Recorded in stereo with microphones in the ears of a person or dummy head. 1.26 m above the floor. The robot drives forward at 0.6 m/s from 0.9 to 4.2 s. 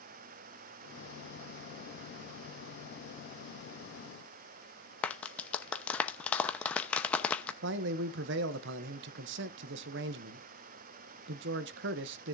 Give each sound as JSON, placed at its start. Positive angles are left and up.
{"t": 5.0, "sound": "a clap", "side_deg": 10, "distance_m": 0.8}
{"t": 7.6, "sound": "a man speaking", "side_deg": -70, "distance_m": 0.7}